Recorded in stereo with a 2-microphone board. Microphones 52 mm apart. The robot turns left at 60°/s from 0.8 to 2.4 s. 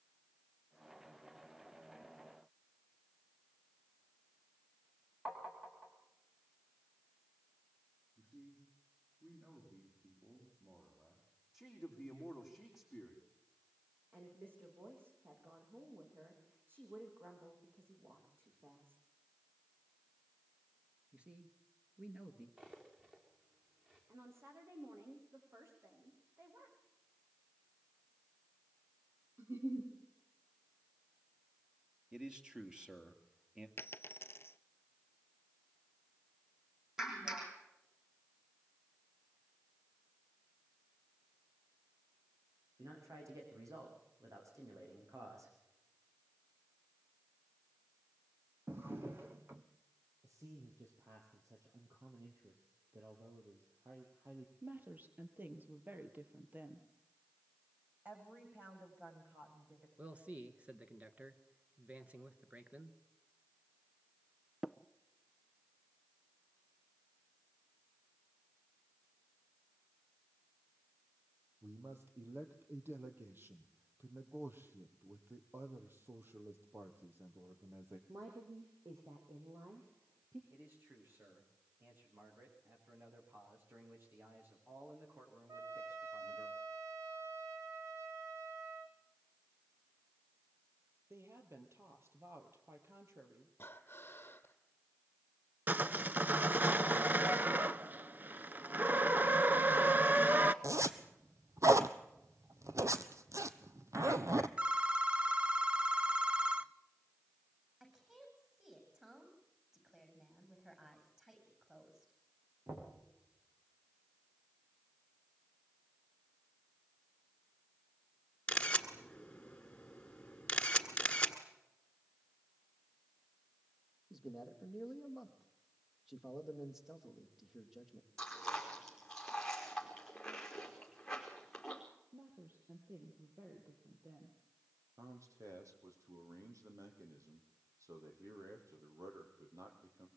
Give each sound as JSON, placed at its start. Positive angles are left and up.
{"t": 5.2, "sound": "tapping", "side_deg": -15, "distance_m": 7.5}
{"t": 8.2, "sound": "a man speaking", "side_deg": -30, "distance_m": 7.5}
{"t": 11.5, "sound": "a man speaking", "side_deg": -5, "distance_m": 6.5}
{"t": 14.1, "sound": "a woman speaking", "side_deg": -40, "distance_m": 8.0}
{"t": 21.1, "sound": "a man speaking", "side_deg": -20, "distance_m": 2.5}
{"t": 22.6, "sound": "cutlery clinking", "side_deg": -20, "distance_m": 5.5}
{"t": 24.1, "sound": "a woman speaking", "side_deg": -50, "distance_m": 7.5}
{"t": 29.4, "sound": "a giggle", "side_deg": -55, "distance_m": 8.5}
{"t": 32.1, "sound": "a man speaking", "side_deg": -15, "distance_m": 2.5}
{"t": 33.8, "sound": "a dropped coin", "side_deg": 50, "distance_m": 0.6}
{"t": 37.0, "sound": "a clap", "side_deg": -10, "distance_m": 6.5}
{"t": 42.8, "sound": "a man speaking", "side_deg": -80, "distance_m": 8.0}
{"t": 48.7, "sound": "a drawer", "side_deg": -45, "distance_m": 2.0}
{"t": 50.2, "sound": "a man speaking", "side_deg": -65, "distance_m": 3.5}
{"t": 54.6, "sound": "a woman speaking", "side_deg": -35, "distance_m": 3.0}
{"t": 58.0, "sound": "a woman speaking", "side_deg": -30, "distance_m": 9.5}
{"t": 60.0, "sound": "a man speaking", "side_deg": -25, "distance_m": 1.8}
{"t": 64.6, "sound": "tapping", "side_deg": -10, "distance_m": 0.6}
{"t": 71.6, "sound": "a man speaking", "side_deg": -45, "distance_m": 3.0}
{"t": 78.1, "sound": "a woman speaking", "side_deg": -70, "distance_m": 4.0}
{"t": 80.5, "sound": "a man speaking", "side_deg": -45, "distance_m": 7.0}
{"t": 85.5, "sound": "a trumpet", "side_deg": -70, "distance_m": 2.5}
{"t": 91.1, "sound": "a woman speaking", "side_deg": -55, "distance_m": 3.5}
{"t": 93.6, "sound": "breathing", "side_deg": 40, "distance_m": 1.7}
{"t": 95.7, "sound": "sawing", "side_deg": -35, "distance_m": 0.7}
{"t": 100.6, "sound": "a zipper", "side_deg": -70, "distance_m": 1.1}
{"t": 104.6, "sound": "a phone ringing", "side_deg": -20, "distance_m": 0.6}
{"t": 107.8, "sound": "a woman speaking", "side_deg": -15, "distance_m": 7.0}
{"t": 112.7, "sound": "knocking", "side_deg": -55, "distance_m": 8.5}
{"t": 118.5, "sound": "a camera shutter", "side_deg": 20, "distance_m": 1.7}
{"t": 124.1, "sound": "a man speaking", "side_deg": -5, "distance_m": 3.5}
{"t": 128.2, "sound": "chewing", "side_deg": 10, "distance_m": 5.0}
{"t": 132.1, "sound": "a woman speaking", "side_deg": -45, "distance_m": 3.0}
{"t": 135.0, "sound": "a man speaking", "side_deg": -70, "distance_m": 4.5}